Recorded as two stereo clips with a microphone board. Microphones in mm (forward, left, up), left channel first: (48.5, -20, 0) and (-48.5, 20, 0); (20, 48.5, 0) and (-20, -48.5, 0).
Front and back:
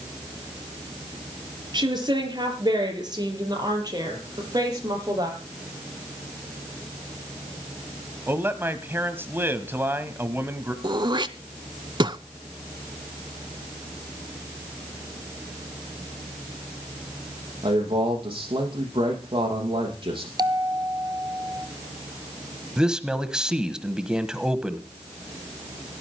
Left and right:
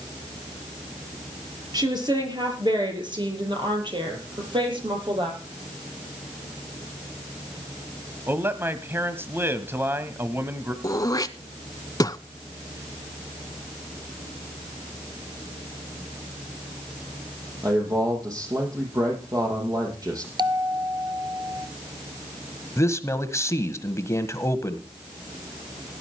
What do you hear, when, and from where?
1.7 s a woman speaking: 160° right, 4.5 m; by 5.4 s 150° right, 7 m
8.3 s a man speaking: 155° right, 1.3 m
10.8 s throat clearing: 120° left, 0.6 m
17.6 s a man speaking: 165° right, 7 m
20.4 s a bell: 155° right, 0.9 m
22.8 s a man speaking: 85° left, 1.4 m